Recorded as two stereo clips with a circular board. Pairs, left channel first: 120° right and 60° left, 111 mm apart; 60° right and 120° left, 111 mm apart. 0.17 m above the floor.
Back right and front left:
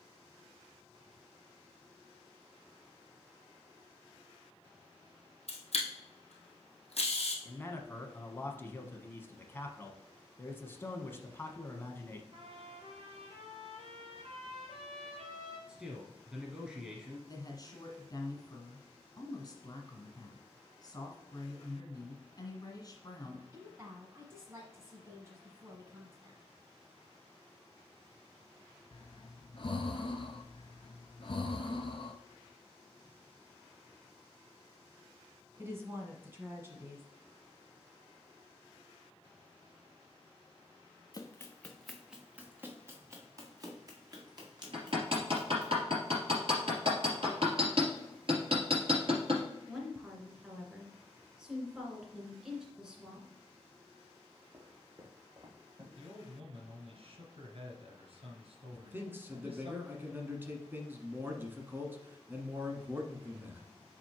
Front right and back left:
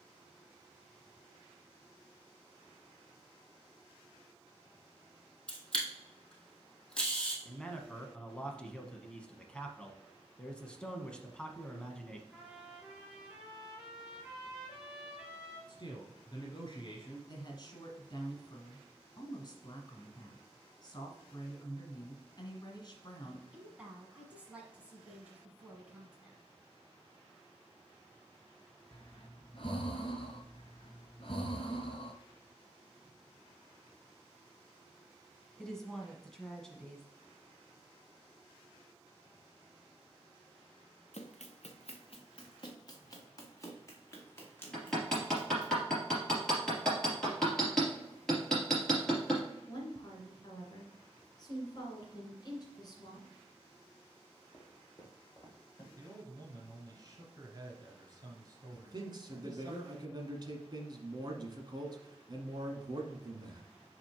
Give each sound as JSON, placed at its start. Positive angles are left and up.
{"t": 5.5, "sound": "a camera shutter", "azimuth_deg": -140, "distance_m": 2.0}
{"t": 7.5, "sound": "a man speaking", "azimuth_deg": -125, "distance_m": 1.0}
{"t": 12.3, "sound": "a trumpet", "azimuth_deg": 40, "distance_m": 3.0}
{"t": 15.7, "sound": "a man speaking", "azimuth_deg": -20, "distance_m": 2.0}
{"t": 17.3, "sound": "a woman speaking", "azimuth_deg": -85, "distance_m": 1.9}
{"t": 23.5, "sound": "a woman speaking", "azimuth_deg": 60, "distance_m": 1.2}
{"t": 28.9, "sound": "breathing", "azimuth_deg": -90, "distance_m": 0.8}
{"t": 35.6, "sound": "a woman speaking", "azimuth_deg": 20, "distance_m": 1.4}
{"t": 41.1, "sound": "running footsteps", "azimuth_deg": -65, "distance_m": 0.8}
{"t": 44.7, "sound": "hammering", "azimuth_deg": 25, "distance_m": 3.5}
{"t": 49.7, "sound": "a woman speaking", "azimuth_deg": -25, "distance_m": 1.9}
{"t": 54.5, "sound": "footsteps", "azimuth_deg": 5, "distance_m": 2.0}
{"t": 56.0, "sound": "a man speaking", "azimuth_deg": 70, "distance_m": 2.0}
{"t": 58.7, "sound": "a man speaking", "azimuth_deg": 120, "distance_m": 1.3}